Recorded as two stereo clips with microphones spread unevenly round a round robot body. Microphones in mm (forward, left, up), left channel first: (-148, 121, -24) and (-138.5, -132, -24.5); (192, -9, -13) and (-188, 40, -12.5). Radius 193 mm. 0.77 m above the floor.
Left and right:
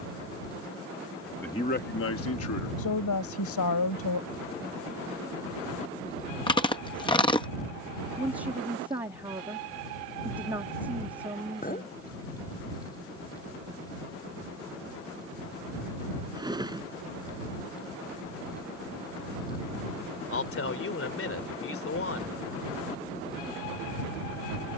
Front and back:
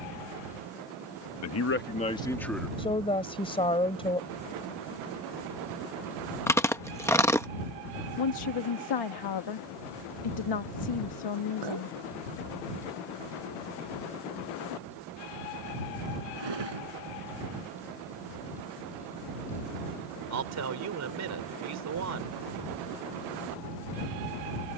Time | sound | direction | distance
1.4 | a man speaking | 10° left | ?
2.8 | a woman speaking | 70° left | ?
6.5 | chewing | 60° left | ?
8.2 | a woman speaking | 15° right | ?
11.6 | a clink | 150° left | ?
16.3 | a drawer | 160° right | ?
20.3 | a man speaking | 125° left | ?